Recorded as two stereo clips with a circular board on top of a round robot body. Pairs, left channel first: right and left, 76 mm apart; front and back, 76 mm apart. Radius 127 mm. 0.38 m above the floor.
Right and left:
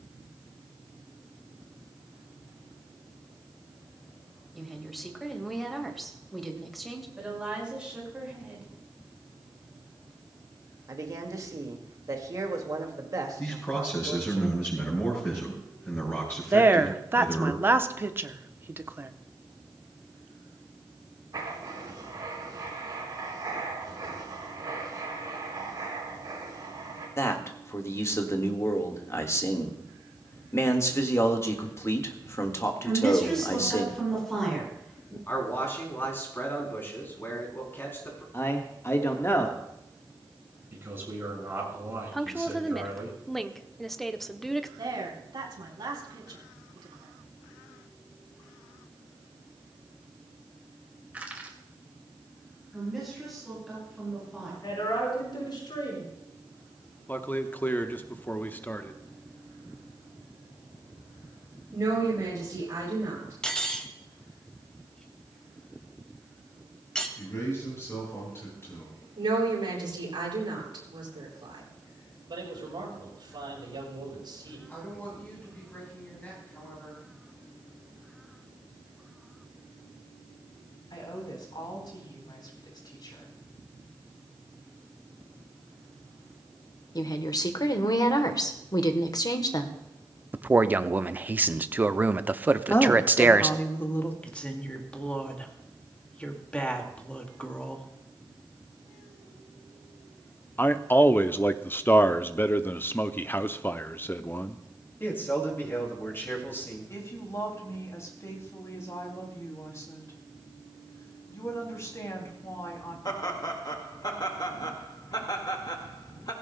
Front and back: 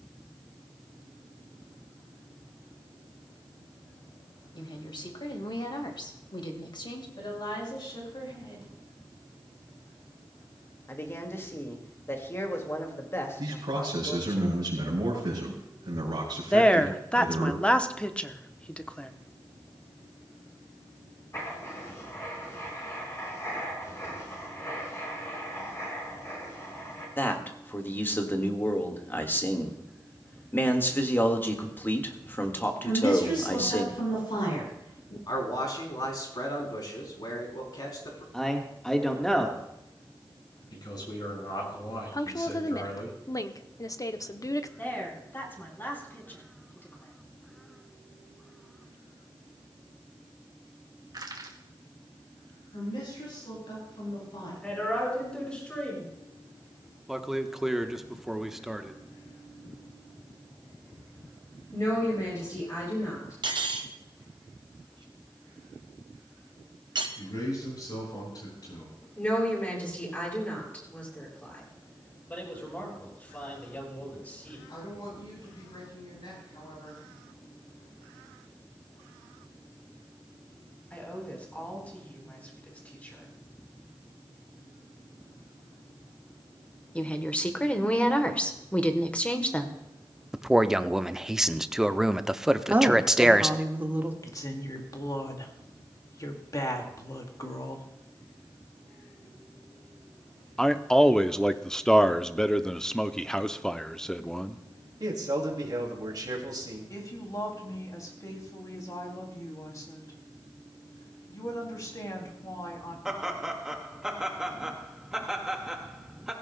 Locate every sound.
4.5 s a woman speaking: straight ahead, 2 m
7.2 s a woman speaking: 15° left, 5.5 m
10.9 s a man speaking: 55° left, 2 m
13.4 s a man speaking: 155° right, 5 m
16.5 s a woman speaking: 65° left, 1.1 m
21.3 s writing: 55° left, 5 m
27.2 s a man speaking: 55° right, 1.8 m
32.9 s a woman speaking: 5° right, 8.5 m
35.3 s a man speaking: 30° right, 4 m
38.3 s a man speaking: 80° right, 1.5 m
40.7 s a man speaking: 30° left, 6 m
42.1 s a woman speaking: 5° right, 1.0 m
44.8 s a woman speaking: 65° left, 3.5 m
51.1 s crushing: 160° left, 2.5 m
52.7 s a woman speaking: straight ahead, 5.5 m
54.6 s a woman speaking: 75° right, 5.5 m
57.1 s a man speaking: 100° right, 1.2 m
61.7 s a woman speaking: 45° left, 5 m
63.4 s cutlery clinking: 170° right, 1.5 m
67.2 s a man speaking: 35° right, 9.5 m
69.2 s a woman speaking: 70° left, 8 m
72.3 s a man speaking: 65° left, 9 m
74.7 s a woman speaking: 20° right, 9.5 m
80.9 s a woman speaking: 70° right, 4 m
87.0 s a woman speaking: 70° right, 1.4 m
90.3 s a man speaking: 105° left, 0.8 m
92.7 s a woman speaking: 130° right, 1.6 m
94.2 s a woman speaking: 20° right, 2.0 m
100.6 s a man speaking: 75° right, 0.8 m
105.0 s a man speaking: 150° right, 2.5 m
106.9 s a woman speaking: 40° right, 3 m
113.0 s laughter: 95° right, 2 m